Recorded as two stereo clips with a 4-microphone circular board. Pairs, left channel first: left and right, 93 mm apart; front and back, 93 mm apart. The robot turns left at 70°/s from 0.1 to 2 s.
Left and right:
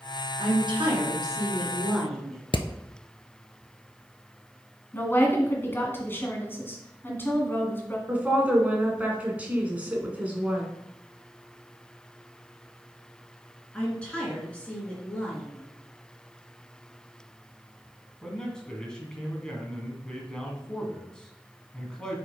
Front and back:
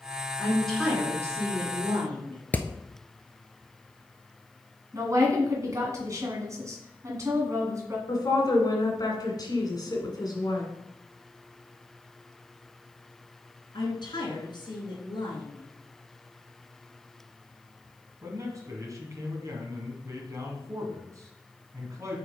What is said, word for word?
I'm tired of seeing it lying. No wagon could be got to the Sherenesses until the road was broken. Her father went up after tea to sit with his wife. I'm tired of seeing it lying. But next day she came again and laid down four bits, and Clyde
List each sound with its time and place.
0.4 s a woman speaking: 65° right, 3 m; by 2.4 s straight behind, 3 m
2.5 s hammering: 75° left, 0.6 m
4.9 s a woman speaking: 145° left, 1.8 m
8.1 s a woman speaking: 20° right, 1.9 m
13.7 s a woman speaking: 15° left, 2.5 m
18.2 s a man speaking: 165° left, 1.8 m